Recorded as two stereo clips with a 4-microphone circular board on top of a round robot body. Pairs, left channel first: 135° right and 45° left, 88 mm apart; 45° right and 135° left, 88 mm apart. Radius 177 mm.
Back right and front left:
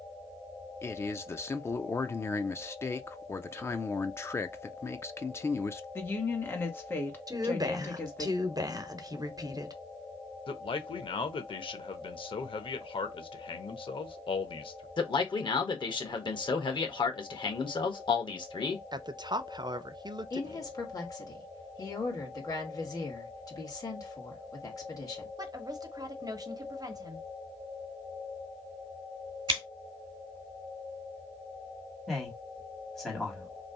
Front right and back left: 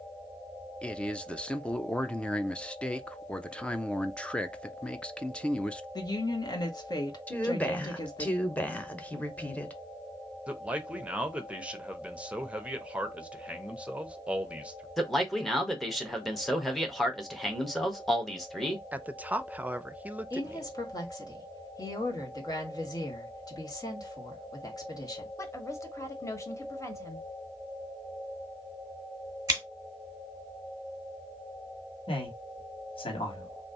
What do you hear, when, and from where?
0.8 s a man speaking: 110° right, 0.8 m
6.0 s a woman speaking: 75° right, 1.6 m
7.3 s a woman speaking: 20° left, 1.3 m
10.5 s a man speaking: 150° right, 1.0 m
15.0 s a man speaking: 135° right, 1.5 m
18.9 s a man speaking: 65° left, 0.7 m
20.3 s a woman speaking: 90° right, 2 m
25.4 s a woman speaking: 5° left, 1.3 m
29.5 s scissors: 80° left, 0.8 m
32.1 s a man speaking: 50° right, 1.8 m